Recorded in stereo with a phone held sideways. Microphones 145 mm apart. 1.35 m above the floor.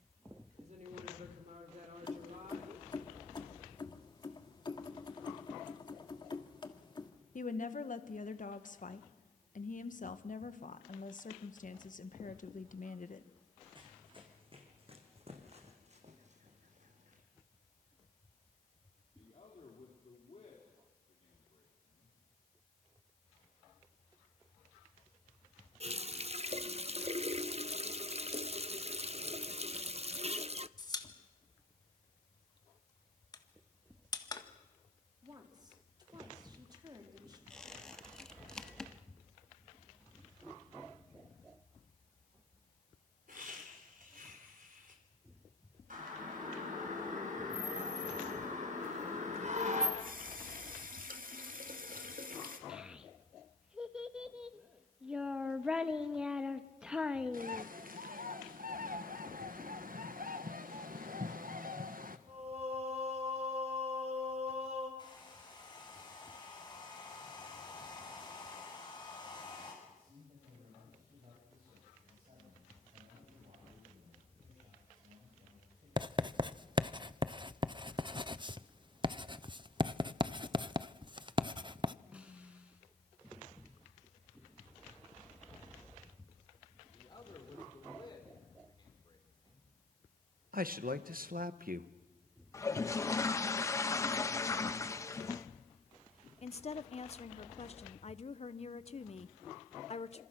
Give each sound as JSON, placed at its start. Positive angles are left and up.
{"t": 0.6, "sound": "a woman speaking", "side_deg": -55, "distance_m": 3.5}
{"t": 2.1, "sound": "keys jangling", "side_deg": 30, "distance_m": 1.7}
{"t": 7.3, "sound": "a woman speaking", "side_deg": 65, "distance_m": 1.6}
{"t": 13.8, "sound": "running footsteps", "side_deg": -35, "distance_m": 4.5}
{"t": 19.1, "sound": "a man speaking", "side_deg": 50, "distance_m": 4.0}
{"t": 25.8, "sound": "a running tap", "side_deg": -45, "distance_m": 0.5}
{"t": 30.8, "sound": "a pop", "side_deg": 25, "distance_m": 1.6}
{"t": 35.2, "sound": "a woman speaking", "side_deg": -30, "distance_m": 4.0}
{"t": 37.5, "sound": "a squeak", "side_deg": 5, "distance_m": 1.3}
{"t": 43.3, "sound": "laughter", "side_deg": -70, "distance_m": 3.5}
{"t": 45.9, "sound": "a siren", "side_deg": -65, "distance_m": 8.0}
{"t": 50.0, "sound": "a running tap", "side_deg": -75, "distance_m": 2.0}
{"t": 52.7, "sound": "a child speaking", "side_deg": -5, "distance_m": 1.0}
{"t": 57.3, "sound": "a bird", "side_deg": -75, "distance_m": 1.3}
{"t": 62.3, "sound": "singing", "side_deg": -45, "distance_m": 5.0}
{"t": 65.0, "sound": "a hair dryer", "side_deg": 30, "distance_m": 6.5}
{"t": 69.8, "sound": "a man speaking", "side_deg": -55, "distance_m": 8.5}
{"t": 76.0, "sound": "writing", "side_deg": -35, "distance_m": 0.6}
{"t": 82.1, "sound": "a snare drum", "side_deg": -10, "distance_m": 3.0}
{"t": 86.9, "sound": "a man speaking", "side_deg": 30, "distance_m": 5.0}
{"t": 90.5, "sound": "a man speaking", "side_deg": -80, "distance_m": 1.0}
{"t": 92.5, "sound": "a toilet flushing", "side_deg": 20, "distance_m": 0.9}
{"t": 96.4, "sound": "a woman speaking", "side_deg": 45, "distance_m": 0.9}